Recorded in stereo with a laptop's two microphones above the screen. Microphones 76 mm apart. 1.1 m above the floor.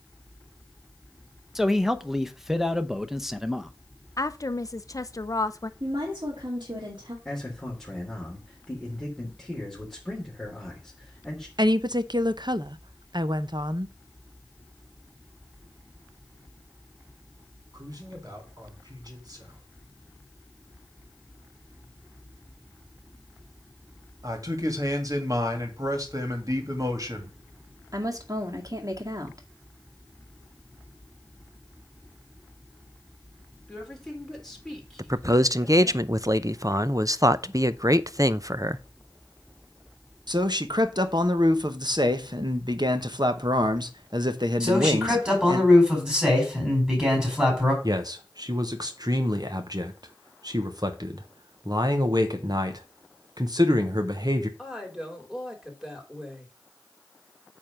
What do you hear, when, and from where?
1.6 s a man speaking: 5° right (ahead or behind), 0.7 m
4.2 s a woman speaking: 45° left (ahead or behind), 0.6 m
5.8 s a woman speaking: 60° right (ahead or behind), 2.5 m
7.2 s a man speaking: centre (ahead or behind), 3 m
11.6 s a woman speaking: 65° right (ahead or behind), 0.6 m
17.7 s a man speaking: 50° right (ahead or behind), 4 m
24.2 s a man speaking: 45° right (ahead or behind), 2.5 m
27.9 s a woman speaking: 50° right (ahead or behind), 2 m
33.7 s a woman speaking: centre (ahead or behind), 4 m
35.0 s a man speaking: 45° right (ahead or behind), 0.6 m
40.3 s a man speaking: 60° right (ahead or behind), 1.0 m
44.6 s a man speaking: 10° right (ahead or behind), 4.5 m
47.8 s a man speaking: 55° right (ahead or behind), 1.0 m
54.6 s a woman speaking: 5° right (ahead or behind), 4 m